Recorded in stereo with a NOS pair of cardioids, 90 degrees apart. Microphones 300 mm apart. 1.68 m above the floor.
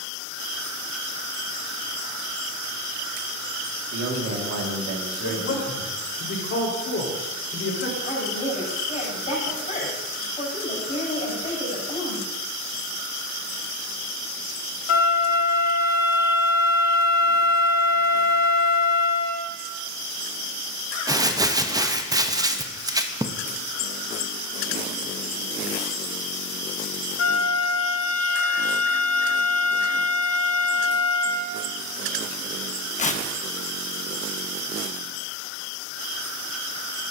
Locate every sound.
3.9 s a man speaking: 65° right, 2.5 m
5.2 s a man speaking: 45° left, 4 m
8.0 s a woman speaking: 25° left, 5.5 m
14.9 s a flute: 60° left, 1.1 m
21.1 s crumpling: 10° right, 0.8 m
27.2 s a flute: 50° left, 0.9 m
33.0 s tearing paper: 25° left, 1.1 m